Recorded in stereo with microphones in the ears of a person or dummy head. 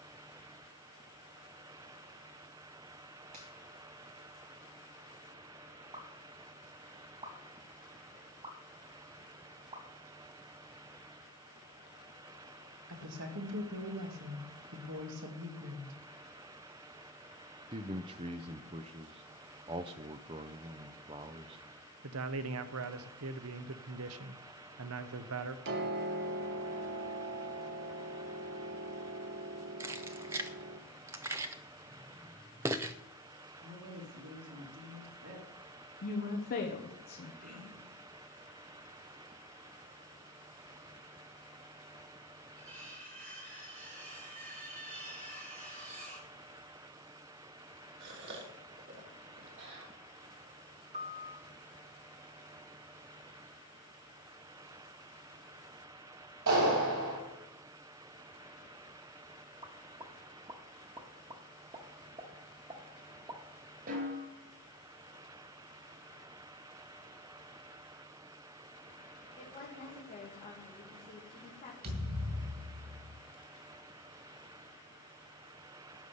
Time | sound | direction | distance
3.3 | a finger snap | 35° right (ahead or behind) | 2 m
5.9 | a pop | 35° right (ahead or behind) | 1.9 m
12.9 | a woman speaking | 70° right (ahead or behind) | 1.9 m
17.7 | a man speaking | 25° right (ahead or behind) | 0.5 m
22.0 | a man speaking | 80° right | 0.7 m
25.6 | a piano | 60° right (ahead or behind) | 1.2 m
29.8 | keys jangling | 15° right (ahead or behind) | 0.5 m
33.6 | a woman speaking | 70° right (ahead or behind) | 3 m
36.0 | a woman speaking | 45° left (ahead or behind) | 1.2 m
37.4 | throat clearing | 50° right (ahead or behind) | 3.5 m
42.6 | cutlery clinking | 45° right (ahead or behind) | 3 m
48.0 | a gasp | 65° right (ahead or behind) | 3 m
50.9 | a piano | 35° right (ahead or behind) | 1.0 m
56.5 | a clap | 85° right | 6.5 m
59.6 | a pop | 25° right (ahead or behind) | 1.3 m
63.9 | a snare drum | 50° right (ahead or behind) | 4 m
69.4 | a woman speaking | 35° left (ahead or behind) | 2.5 m
71.8 | a thud | 55° right (ahead or behind) | 3.5 m